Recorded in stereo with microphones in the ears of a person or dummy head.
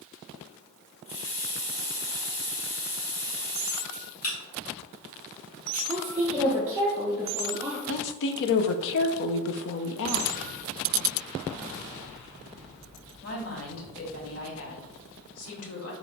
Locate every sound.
1.1 s a running tap: 35° left (ahead or behind), 1.0 m
3.9 s a camera shutter: 40° left (ahead or behind), 1.7 m
5.9 s a woman speaking: 15° right (ahead or behind), 0.7 m
7.9 s a woman speaking: 65° left (ahead or behind), 0.5 m
13.2 s a woman speaking: 70° left (ahead or behind), 1.3 m